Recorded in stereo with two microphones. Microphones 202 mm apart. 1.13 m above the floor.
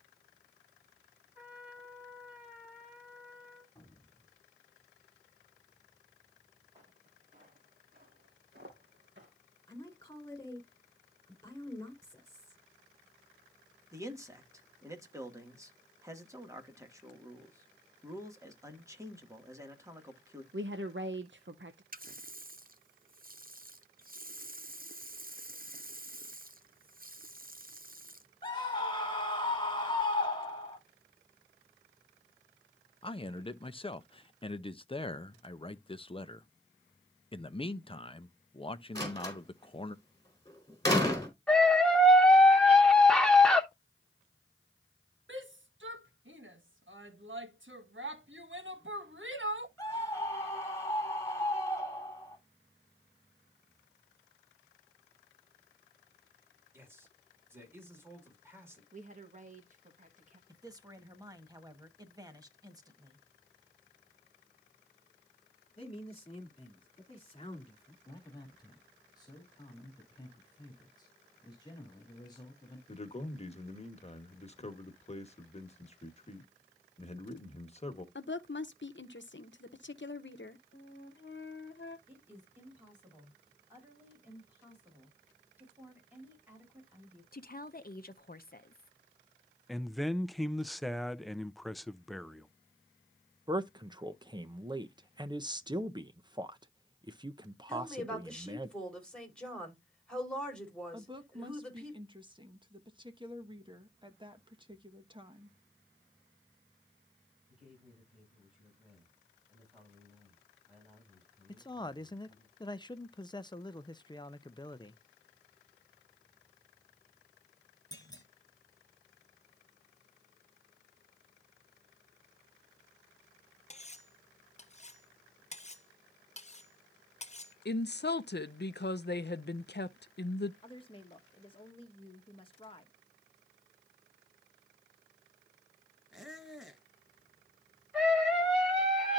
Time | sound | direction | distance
1.4 | a trumpet | 5° right (ahead or behind) | 3.5 m
3.8 | an explosion | 15° left (ahead or behind) | 4 m
6.8 | footsteps | 35° right (ahead or behind) | 3.5 m
9.7 | a woman speaking | 15° left (ahead or behind) | 4.5 m
13.9 | a man speaking | 15° right (ahead or behind) | 1.9 m
20.5 | a woman speaking | 65° right (ahead or behind) | 0.7 m
21.9 | a running tap | 45° right (ahead or behind) | 0.5 m
28.4 | a scream | 25° left (ahead or behind) | 2.5 m
33.0 | a man speaking | 25° left (ahead or behind) | 0.6 m
39.0 | a door slam | 15° left (ahead or behind) | 3.5 m
41.5 | a scream | 5° left (ahead or behind) | 1.0 m
45.3 | a shout | 70° right (ahead or behind) | 1.3 m
49.8 | a scream | 15° left (ahead or behind) | 3.5 m
56.7 | a man speaking | 10° right (ahead or behind) | 5.5 m
58.9 | a woman speaking | 35° right (ahead or behind) | 1.4 m
60.5 | a man speaking | 20° right (ahead or behind) | 1.2 m
65.8 | a man speaking | 25° left (ahead or behind) | 2.5 m
68.0 | a man speaking | 20° left (ahead or behind) | 2.5 m
72.9 | a man speaking | 30° left (ahead or behind) | 1.3 m
78.2 | a woman speaking | 65° left (ahead or behind) | 0.9 m
80.7 | a flute | 65° left (ahead or behind) | 1.1 m
82.1 | a woman speaking | 10° right (ahead or behind) | 7 m
87.3 | a woman speaking | 50° left (ahead or behind) | 0.8 m
89.7 | a man speaking | centre (ahead or behind) | 0.5 m
93.5 | a man speaking | 20° right (ahead or behind) | 0.5 m
97.7 | a woman speaking | 5° left (ahead or behind) | 4 m
100.9 | a woman speaking | 25° right (ahead or behind) | 1.2 m
107.5 | a man speaking | 5° right (ahead or behind) | 7 m
111.5 | a man speaking | 20° left (ahead or behind) | 0.6 m
117.9 | a clunk | 20° left (ahead or behind) | 1.4 m
123.7 | cutlery clinking | 35° left (ahead or behind) | 0.6 m
127.7 | a woman speaking | 55° left (ahead or behind) | 0.6 m
130.6 | a woman speaking | 25° left (ahead or behind) | 1.3 m
136.1 | a squeak | centre (ahead or behind) | 1.5 m
137.9 | a scream | centre (ahead or behind) | 6 m